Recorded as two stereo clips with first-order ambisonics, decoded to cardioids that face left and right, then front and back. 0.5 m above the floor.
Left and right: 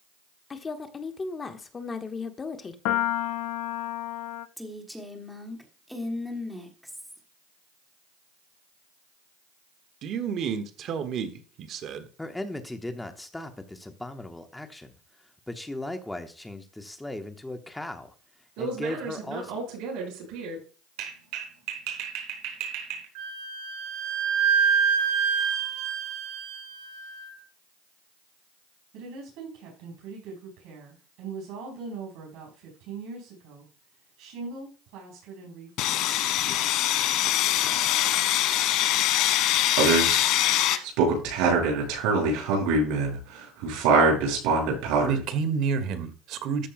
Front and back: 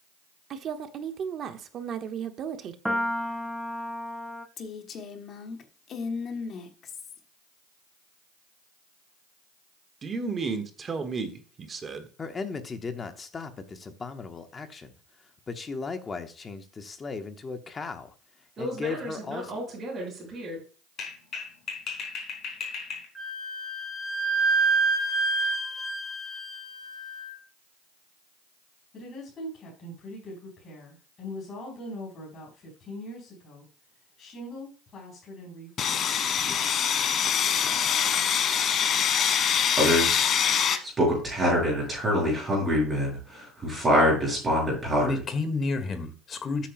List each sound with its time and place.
0.5 s a woman speaking: 150° left, 1.0 m
2.9 s a piano: 95° left, 0.6 m
4.6 s a woman speaking: straight ahead, 1.4 m
10.0 s a man speaking: 120° right, 1.2 m
12.2 s a man speaking: 20° left, 0.9 m
18.6 s a woman speaking: 110° right, 7.5 m
21.0 s a clap: 60° right, 4.5 m
23.1 s a flute: 90° right, 6.5 m
28.9 s a woman speaking: 65° right, 4.5 m
35.8 s sawing: 60° left, 1.1 m
39.8 s a man speaking: 105° right, 7 m
45.0 s a man speaking: 60° right, 1.6 m